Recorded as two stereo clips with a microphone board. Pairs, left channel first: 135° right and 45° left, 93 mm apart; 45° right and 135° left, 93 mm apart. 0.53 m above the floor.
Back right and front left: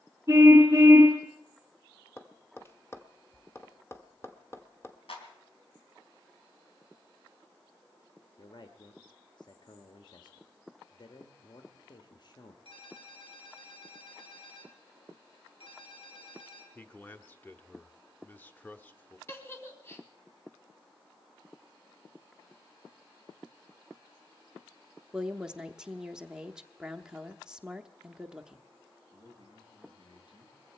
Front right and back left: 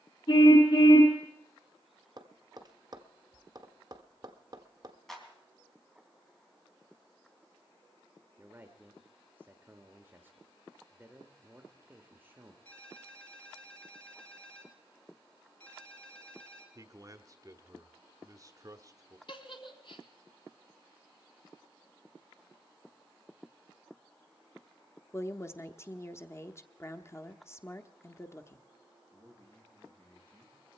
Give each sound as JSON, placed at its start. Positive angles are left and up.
{"t": 0.3, "sound": "a car horn", "azimuth_deg": -20, "distance_m": 6.0}
{"t": 2.2, "sound": "tapping", "azimuth_deg": 170, "distance_m": 1.2}
{"t": 5.1, "sound": "a clap", "azimuth_deg": -130, "distance_m": 3.0}
{"t": 8.4, "sound": "a man speaking", "azimuth_deg": -160, "distance_m": 1.4}
{"t": 12.7, "sound": "a ringtone", "azimuth_deg": -120, "distance_m": 3.0}
{"t": 16.8, "sound": "a man speaking", "azimuth_deg": 165, "distance_m": 1.1}
{"t": 19.3, "sound": "a giggle", "azimuth_deg": -70, "distance_m": 2.0}
{"t": 25.1, "sound": "a woman speaking", "azimuth_deg": -30, "distance_m": 0.9}
{"t": 29.1, "sound": "a man speaking", "azimuth_deg": -110, "distance_m": 10.0}